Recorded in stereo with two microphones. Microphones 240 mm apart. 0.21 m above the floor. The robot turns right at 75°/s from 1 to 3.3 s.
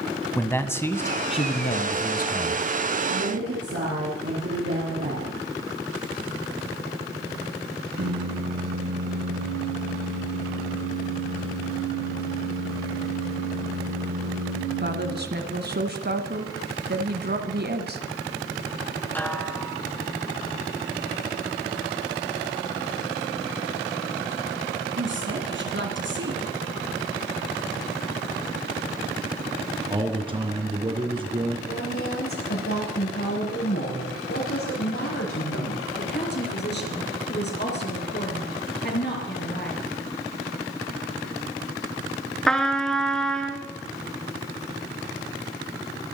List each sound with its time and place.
0.3 s a man speaking: 15° left, 1.1 m; by 2.6 s 140° left, 1.1 m
3.1 s a woman speaking: 70° right (ahead or behind), 4 m
8.0 s singing: 70° right (ahead or behind), 7 m
14.8 s a woman speaking: 45° right (ahead or behind), 1.6 m
19.1 s a snare drum: 10° left (ahead or behind), 2.5 m
25.0 s a woman speaking: 50° right (ahead or behind), 2.5 m
29.9 s a man speaking: 20° right (ahead or behind), 3 m
31.7 s a woman speaking: 65° left (ahead or behind), 8 m
36.0 s a woman speaking: 45° left (ahead or behind), 4 m
42.5 s a trumpet: 5° left (ahead or behind), 1.5 m